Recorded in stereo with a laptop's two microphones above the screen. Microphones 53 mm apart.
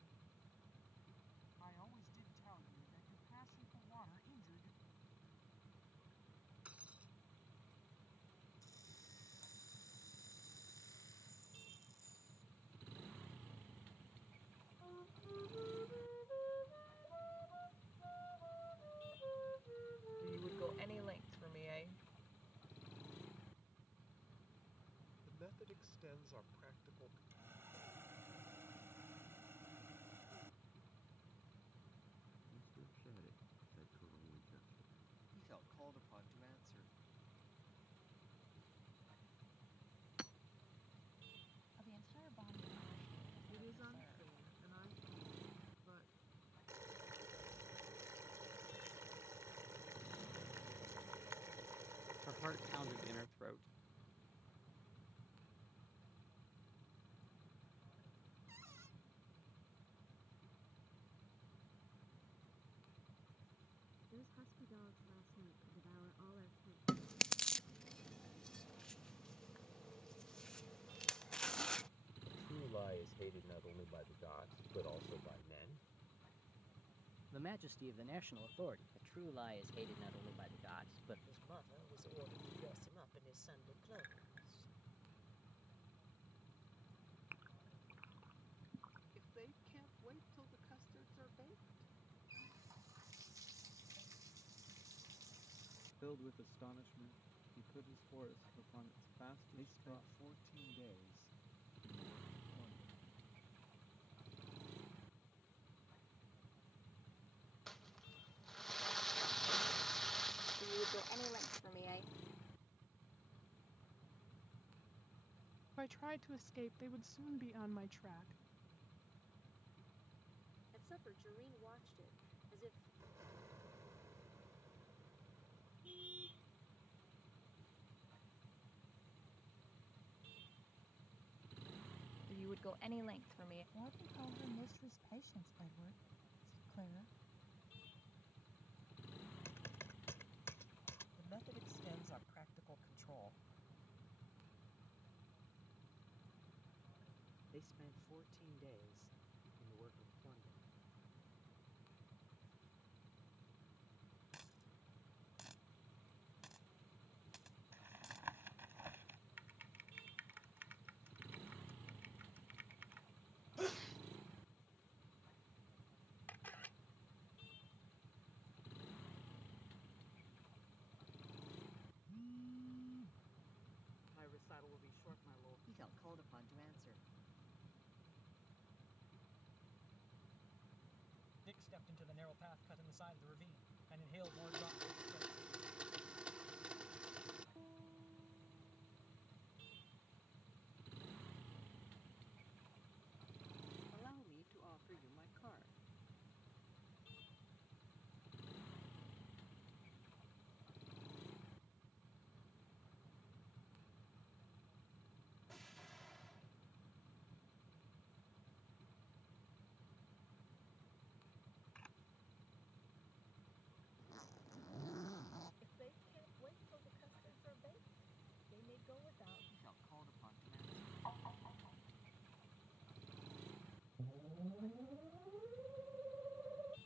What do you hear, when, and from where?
1.6 s a woman speaking: 70° left (ahead or behind)
6.7 s breaking glass: 25° right (ahead or behind)
8.6 s keys jangling: 80° left
14.8 s a flute: 30° left (ahead or behind)
20.2 s a woman speaking: centre (ahead or behind)
25.2 s a man speaking: 15° right (ahead or behind)
27.3 s sawing: 50° right (ahead or behind)
32.5 s a man speaking: 35° left (ahead or behind)
35.4 s a woman speaking: centre (ahead or behind)
40.2 s hammering: 20° right (ahead or behind)
41.8 s a woman speaking: 10° left (ahead or behind)
43.5 s a woman speaking: 75° right (ahead or behind)
46.7 s boiling: 65° right (ahead or behind)
52.3 s a man speaking: centre (ahead or behind)
58.5 s a cupboard door: 60° right (ahead or behind)
64.0 s a woman speaking: 45° right (ahead or behind)
66.9 s chewing: 10° left (ahead or behind)
72.2 s a man speaking: 80° left
77.3 s a man speaking: 40° right (ahead or behind)
79.0 s a man speaking: 20° right (ahead or behind)
81.3 s a woman speaking: 10° right (ahead or behind)
83.9 s a clink: 30° right (ahead or behind)
87.3 s a gasp: 40° right (ahead or behind)
89.2 s a woman speaking: 25° right (ahead or behind)
92.3 s a running tap: 80° right
96.0 s a man speaking: 45° left (ahead or behind)
99.6 s a man speaking: 50° left (ahead or behind)
107.7 s crumpling: 5° left (ahead or behind)
110.6 s a woman speaking: 70° left (ahead or behind)
115.8 s a woman speaking: 5° right (ahead or behind)
120.7 s a woman speaking: 10° right (ahead or behind)
123.0 s an explosion: 70° right (ahead or behind)
125.8 s a car horn: 25° right (ahead or behind)
132.3 s a woman speaking: 20° left (ahead or behind)
133.7 s a woman speaking: 75° left (ahead or behind)
139.4 s typing on a keyboard: 50° left (ahead or behind)
141.2 s a man speaking: 50° left (ahead or behind)
147.5 s a man speaking: 5° right (ahead or behind)
154.3 s a dropped coin: 5° right (ahead or behind)
157.7 s tapping: 45° right (ahead or behind)
159.4 s typing on a keyboard: 40° right (ahead or behind)
163.6 s a sneeze: centre (ahead or behind)
166.3 s a camera shutter: 35° left (ahead or behind)
172.1 s a phone buzzing: 30° left (ahead or behind)
174.2 s a woman speaking: 50° left (ahead or behind)
175.7 s a woman speaking: centre (ahead or behind)
181.4 s a man speaking: 10° right (ahead or behind)
184.2 s a blender: 20° right (ahead or behind)
187.6 s a piano: 55° right (ahead or behind)
193.9 s a woman speaking: 35° left (ahead or behind)
205.5 s an explosion: 5° left (ahead or behind)
211.8 s a camera shutter: 20° left (ahead or behind)
214.0 s a zipper: 85° left
215.6 s a woman speaking: 30° left (ahead or behind)
219.5 s a woman speaking: 25° left (ahead or behind)
221.1 s tapping: 65° left (ahead or behind)
224.0 s a whoosh: 35° right (ahead or behind)